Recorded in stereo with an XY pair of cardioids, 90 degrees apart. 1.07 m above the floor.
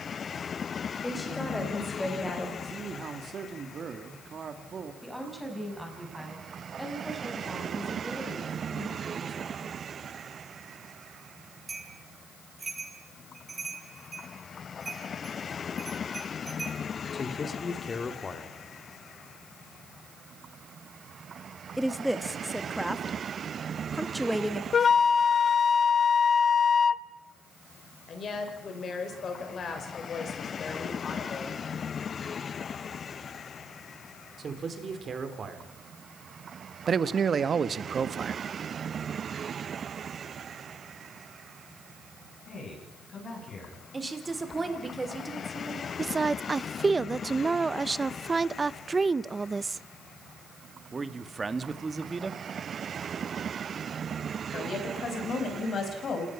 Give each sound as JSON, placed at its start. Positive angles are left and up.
{"t": 1.0, "sound": "a woman speaking", "azimuth_deg": 15, "distance_m": 5.0}
{"t": 2.6, "sound": "a man speaking", "azimuth_deg": -55, "distance_m": 2.5}
{"t": 5.0, "sound": "a woman speaking", "azimuth_deg": 0, "distance_m": 6.5}
{"t": 11.7, "sound": "a bell", "azimuth_deg": -25, "distance_m": 9.5}
{"t": 17.1, "sound": "a man speaking", "azimuth_deg": 40, "distance_m": 2.5}
{"t": 21.8, "sound": "a woman speaking", "azimuth_deg": -5, "distance_m": 1.6}
{"t": 24.7, "sound": "a flute", "azimuth_deg": 50, "distance_m": 0.7}
{"t": 28.1, "sound": "a woman speaking", "azimuth_deg": 60, "distance_m": 5.0}
{"t": 34.4, "sound": "a man speaking", "azimuth_deg": -45, "distance_m": 3.5}
{"t": 36.9, "sound": "a man speaking", "azimuth_deg": -45, "distance_m": 1.1}
{"t": 42.5, "sound": "a man speaking", "azimuth_deg": 55, "distance_m": 9.5}
{"t": 43.9, "sound": "a woman speaking", "azimuth_deg": -25, "distance_m": 3.5}
{"t": 46.0, "sound": "a woman speaking", "azimuth_deg": -25, "distance_m": 0.6}
{"t": 50.9, "sound": "a man speaking", "azimuth_deg": -30, "distance_m": 1.6}
{"t": 54.5, "sound": "a woman speaking", "azimuth_deg": 60, "distance_m": 6.0}